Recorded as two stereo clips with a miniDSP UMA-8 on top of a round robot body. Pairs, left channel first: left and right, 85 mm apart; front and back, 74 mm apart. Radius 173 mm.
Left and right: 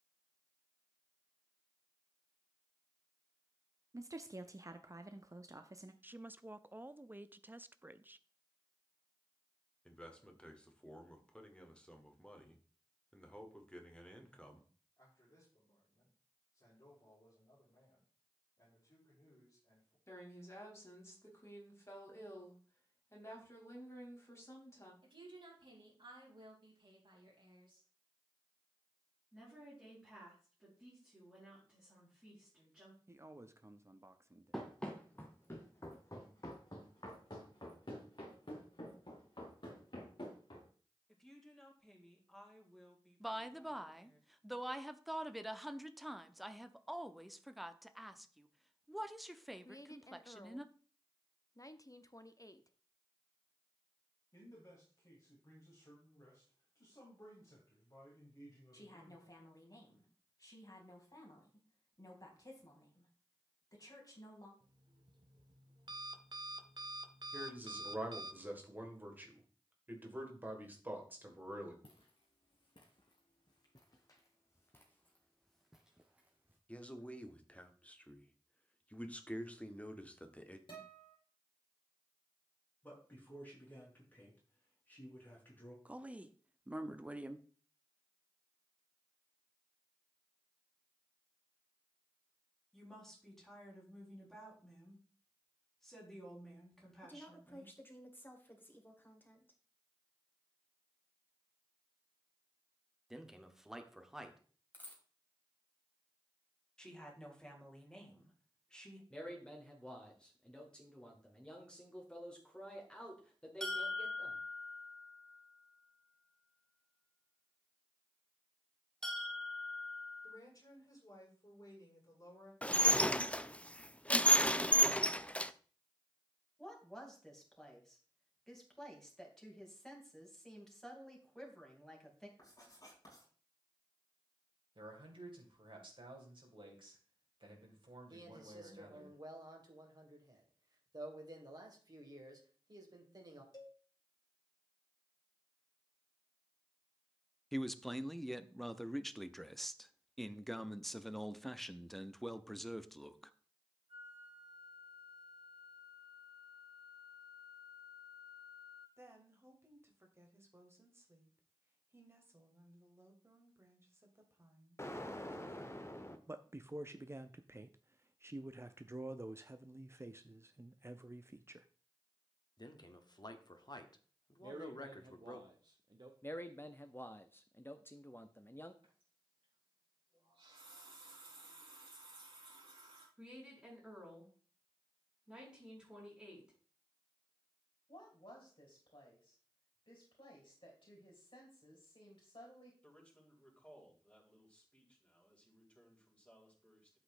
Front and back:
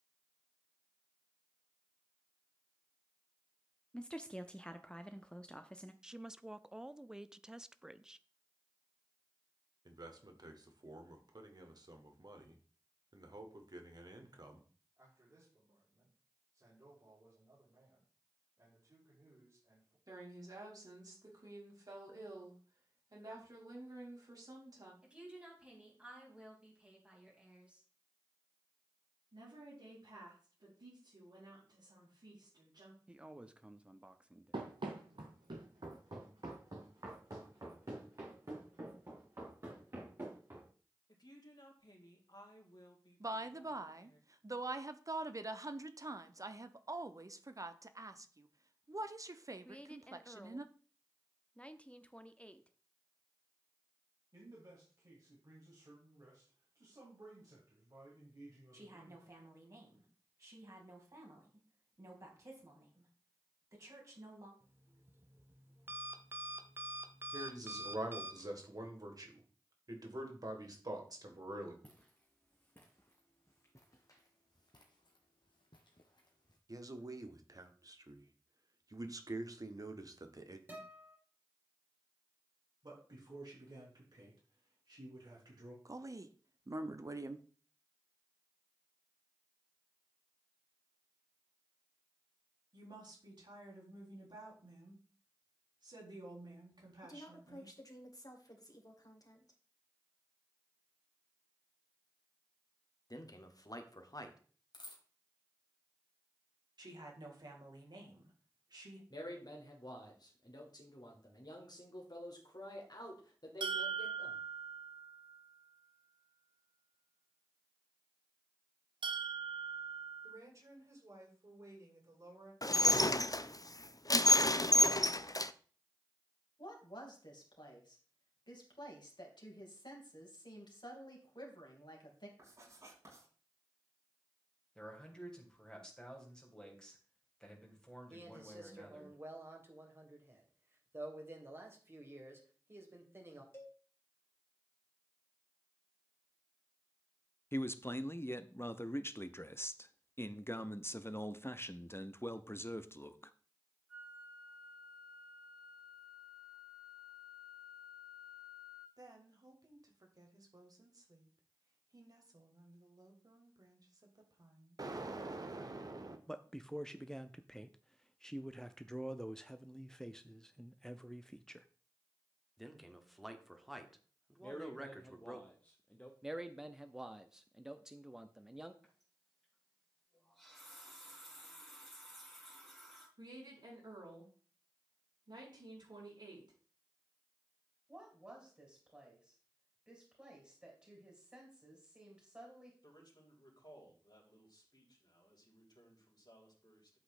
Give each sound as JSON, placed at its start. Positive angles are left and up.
{"t": 3.9, "sound": "a woman speaking", "azimuth_deg": -75, "distance_m": 0.8}
{"t": 6.0, "sound": "a woman speaking", "azimuth_deg": -110, "distance_m": 0.7}
{"t": 9.8, "sound": "a man speaking", "azimuth_deg": 165, "distance_m": 2.0}
{"t": 15.0, "sound": "a man speaking", "azimuth_deg": 135, "distance_m": 6.0}
{"t": 20.1, "sound": "a woman speaking", "azimuth_deg": 145, "distance_m": 4.0}
{"t": 25.0, "sound": "a woman speaking", "azimuth_deg": -105, "distance_m": 4.5}
{"t": 29.3, "sound": "a woman speaking", "azimuth_deg": -175, "distance_m": 7.5}
{"t": 33.1, "sound": "a man speaking", "azimuth_deg": -115, "distance_m": 1.2}
{"t": 34.5, "sound": "running footsteps", "azimuth_deg": 180, "distance_m": 1.0}
{"t": 41.1, "sound": "a woman speaking", "azimuth_deg": 5, "distance_m": 3.5}
{"t": 43.2, "sound": "a woman speaking", "azimuth_deg": 180, "distance_m": 1.0}
{"t": 49.6, "sound": "a woman speaking", "azimuth_deg": 65, "distance_m": 1.0}
{"t": 54.3, "sound": "a man speaking", "azimuth_deg": 140, "distance_m": 3.0}
{"t": 58.7, "sound": "a woman speaking", "azimuth_deg": 135, "distance_m": 4.0}
{"t": 64.6, "sound": "an alarm clock", "azimuth_deg": -125, "distance_m": 1.2}
{"t": 67.3, "sound": "a man speaking", "azimuth_deg": -155, "distance_m": 3.0}
{"t": 71.8, "sound": "footsteps", "azimuth_deg": 70, "distance_m": 2.5}
{"t": 76.7, "sound": "a man speaking", "azimuth_deg": 160, "distance_m": 1.5}
{"t": 80.7, "sound": "a guitar", "azimuth_deg": 115, "distance_m": 4.0}
{"t": 82.8, "sound": "a man speaking", "azimuth_deg": 160, "distance_m": 6.5}
{"t": 85.8, "sound": "a woman speaking", "azimuth_deg": -160, "distance_m": 1.1}
{"t": 92.7, "sound": "a woman speaking", "azimuth_deg": 175, "distance_m": 6.0}
{"t": 97.0, "sound": "a woman speaking", "azimuth_deg": 25, "distance_m": 2.5}
{"t": 103.1, "sound": "a man speaking", "azimuth_deg": -5, "distance_m": 1.7}
{"t": 104.7, "sound": "a dropped coin", "azimuth_deg": 20, "distance_m": 1.8}
{"t": 106.8, "sound": "a woman speaking", "azimuth_deg": 170, "distance_m": 3.5}
{"t": 109.1, "sound": "a man speaking", "azimuth_deg": 10, "distance_m": 2.0}
{"t": 113.6, "sound": "a bell", "azimuth_deg": 175, "distance_m": 0.6}
{"t": 120.2, "sound": "a woman speaking", "azimuth_deg": 140, "distance_m": 7.5}
{"t": 122.6, "sound": "dishes clattering", "azimuth_deg": 15, "distance_m": 0.7}
{"t": 126.6, "sound": "a woman speaking", "azimuth_deg": 5, "distance_m": 3.0}
{"t": 132.4, "sound": "writing", "azimuth_deg": 135, "distance_m": 7.5}
{"t": 134.8, "sound": "a man speaking", "azimuth_deg": -80, "distance_m": 3.5}
{"t": 138.1, "sound": "a man speaking", "azimuth_deg": -125, "distance_m": 3.0}
{"t": 143.5, "sound": "a cowbell", "azimuth_deg": 50, "distance_m": 2.0}
{"t": 147.5, "sound": "a man speaking", "azimuth_deg": 5, "distance_m": 0.9}
{"t": 153.9, "sound": "a flute", "azimuth_deg": -100, "distance_m": 4.0}
{"t": 159.0, "sound": "a woman speaking", "azimuth_deg": -150, "distance_m": 2.5}
{"t": 164.8, "sound": "an explosion", "azimuth_deg": 150, "distance_m": 1.0}
{"t": 166.3, "sound": "a man speaking", "azimuth_deg": -75, "distance_m": 0.8}
{"t": 172.6, "sound": "a man speaking", "azimuth_deg": 90, "distance_m": 1.6}
{"t": 174.4, "sound": "a man speaking", "azimuth_deg": -70, "distance_m": 1.4}
{"t": 176.2, "sound": "a man speaking", "azimuth_deg": 105, "distance_m": 0.9}
{"t": 178.8, "sound": "a running tap", "azimuth_deg": -90, "distance_m": 5.0}
{"t": 183.2, "sound": "a woman speaking", "azimuth_deg": -170, "distance_m": 7.0}
{"t": 187.9, "sound": "a woman speaking", "azimuth_deg": 105, "distance_m": 3.5}
{"t": 192.8, "sound": "a man speaking", "azimuth_deg": 15, "distance_m": 3.5}